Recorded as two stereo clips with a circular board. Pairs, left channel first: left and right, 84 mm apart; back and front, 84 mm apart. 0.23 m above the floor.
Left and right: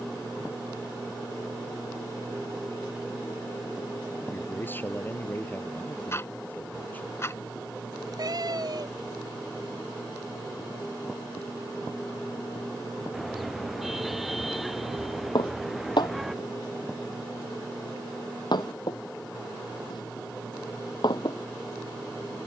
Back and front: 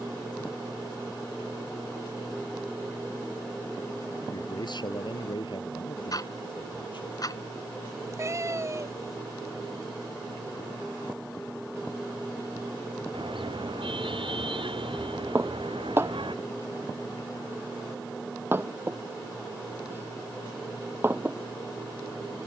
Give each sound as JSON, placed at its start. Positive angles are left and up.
{"t": 4.3, "sound": "a man speaking", "azimuth_deg": 155}
{"t": 6.1, "sound": "ticking", "azimuth_deg": 145}
{"t": 7.9, "sound": "a cat meowing", "azimuth_deg": -55}
{"t": 13.1, "sound": "a car horn", "azimuth_deg": 0}
{"t": 15.3, "sound": "dishes clattering", "azimuth_deg": 60}